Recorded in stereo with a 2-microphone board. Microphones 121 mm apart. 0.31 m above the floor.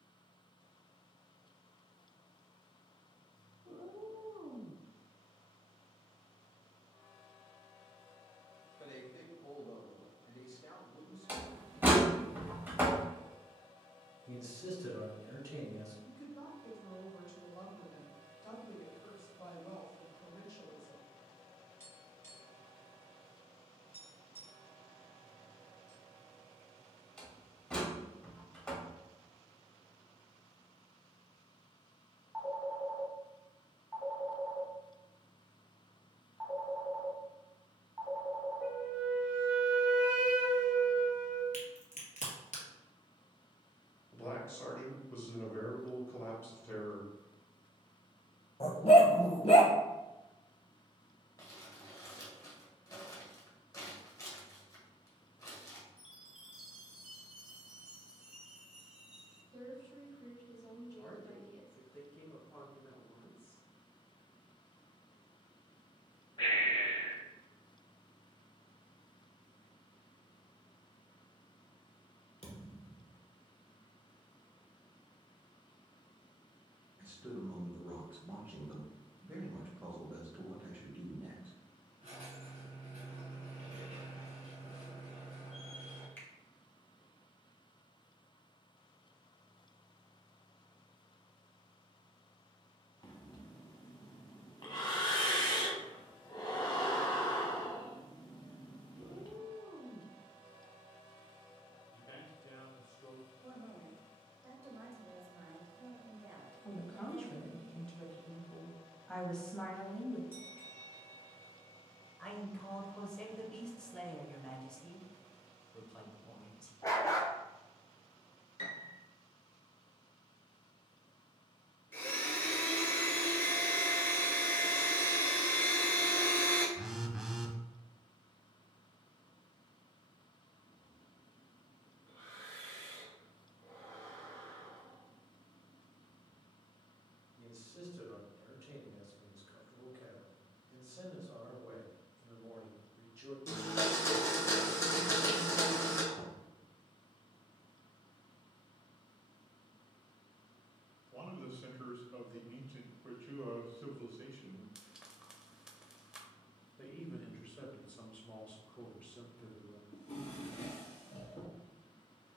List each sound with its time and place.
3.6 s a cat meowing: 70° right (ahead or behind), 0.8 m
8.8 s a man speaking: 30° left (ahead or behind), 1.1 m
11.3 s a door slam: 15° right (ahead or behind), 1.2 m
14.3 s a man speaking: 30° right (ahead or behind), 1.6 m
16.0 s a woman speaking: 30° left (ahead or behind), 1.6 m
21.8 s tapping: 20° left (ahead or behind), 1.4 m
27.2 s a door slam: 10° left (ahead or behind), 1.3 m
32.3 s a phone ringing: 15° right (ahead or behind), 1.4 m
38.6 s a flute: 10° right (ahead or behind), 0.8 m
41.5 s a crack: 85° left, 1.5 m
44.1 s a man speaking: 20° left (ahead or behind), 1.7 m
48.6 s a dog barking: 55° left (ahead or behind), 0.7 m
51.4 s crumpling: 30° left (ahead or behind), 1.1 m
56.0 s a chime: 10° right (ahead or behind), 1.0 m
59.5 s a woman speaking: 35° right (ahead or behind), 1.1 m
61.0 s a woman speaking: 20° left (ahead or behind), 1.8 m
66.4 s breathing: 40° left (ahead or behind), 0.7 m
72.4 s a thud: 65° left (ahead or behind), 1.5 m
77.0 s a man speaking: 20° right (ahead or behind), 1.1 m
82.0 s a squeak: 70° right (ahead or behind), 1.6 m
86.2 s a finger snap: 20° left (ahead or behind), 1.3 m
93.0 s breathing: 35° left (ahead or behind), 0.7 m
99.0 s a cat meowing: 60° right (ahead or behind), 1.8 m
101.9 s a man speaking: 30° left (ahead or behind), 1.2 m
103.4 s a woman speaking: 25° right (ahead or behind), 1.0 m
106.6 s a woman speaking: 5° left (ahead or behind), 1.4 m
110.3 s a bell: 15° right (ahead or behind), 1.1 m
112.2 s a man speaking: 5° left (ahead or behind), 0.9 m
116.8 s a dog barking: 30° left (ahead or behind), 0.7 m
118.6 s a piano: 90° left, 0.9 m
121.9 s a blender: 20° left (ahead or behind), 1.0 m
126.8 s a phone buzzing: 5° right (ahead or behind), 0.5 m
130.6 s breathing: 25° left (ahead or behind), 1.3 m
137.4 s a man speaking: 25° right (ahead or behind), 1.3 m
143.5 s a blender: 25° left (ahead or behind), 0.9 m
146.1 s knocking: 40° left (ahead or behind), 0.9 m
151.1 s a man speaking: 25° right (ahead or behind), 0.9 m
154.8 s frying: 5° right (ahead or behind), 0.6 m
156.8 s a man speaking: 10° left (ahead or behind), 1.0 m
159.9 s a drawer: 75° left (ahead or behind), 1.5 m